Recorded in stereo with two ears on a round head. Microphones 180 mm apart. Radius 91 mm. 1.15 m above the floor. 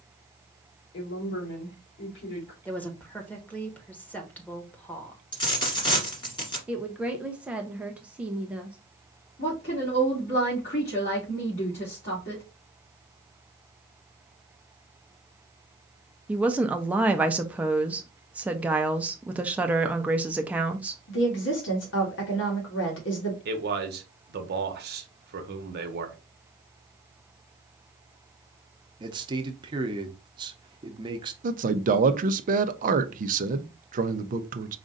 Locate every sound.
0.9 s a woman speaking: 50° left (ahead or behind), 3.5 m
2.6 s a woman speaking: 10° left (ahead or behind), 1.4 m
5.3 s a dropped coin: 25° left (ahead or behind), 1.8 m
6.7 s a woman speaking: 5° right (ahead or behind), 0.7 m
9.4 s a woman speaking: 50° left (ahead or behind), 3 m
16.3 s a woman speaking: 5° right (ahead or behind), 0.5 m
21.1 s a woman speaking: 70° left (ahead or behind), 1.6 m
23.4 s a man speaking: 55° right (ahead or behind), 1.1 m
29.0 s a man speaking: 25° right (ahead or behind), 0.7 m
31.4 s a man speaking: 40° right (ahead or behind), 0.7 m